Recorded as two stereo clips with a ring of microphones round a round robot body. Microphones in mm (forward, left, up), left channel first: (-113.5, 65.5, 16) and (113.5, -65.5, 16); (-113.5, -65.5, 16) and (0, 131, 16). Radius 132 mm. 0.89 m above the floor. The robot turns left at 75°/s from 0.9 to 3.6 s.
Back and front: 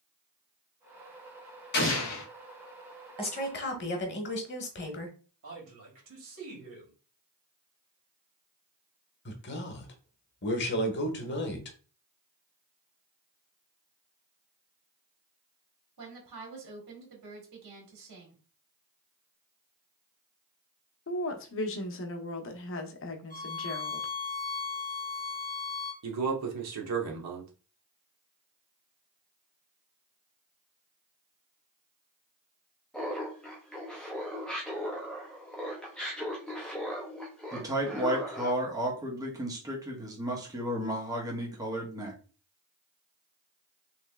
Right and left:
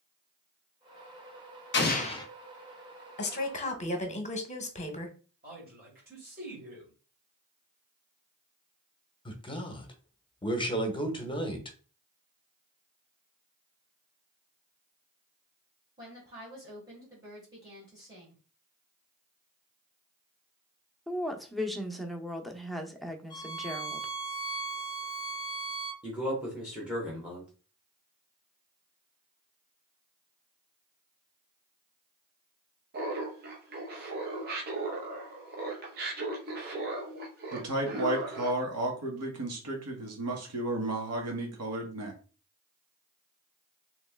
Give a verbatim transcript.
A stray copy of an English newspaper. I'd like to see him. Good God, where shall I go tonight? When the pie was opened, the birds began to sing. Who wants visions in a world that has Agnes and Gerald? You go up with Mister Durham, Aunt. The tight white collar awkwardly constricted his muscular mahogany-colored neck.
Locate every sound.
1.7 s an explosion: 160° right, 1.0 m; by 2.2 s 165° left, 1.0 m
3.2 s a woman speaking: 140° right, 1.0 m; by 5.2 s 175° right, 1.0 m
5.4 s a man speaking: 5° left, 2 m
9.2 s a man speaking: straight behind, 1.0 m
16.0 s a woman speaking: 15° right, 1.8 m
21.1 s a woman speaking: 150° left, 0.8 m
23.3 s a violin: straight behind, 0.9 m
26.0 s a man speaking: 25° right, 1.0 m
32.9 s laughter: 65° left, 0.8 m
37.5 s a man speaking: 45° left, 1.3 m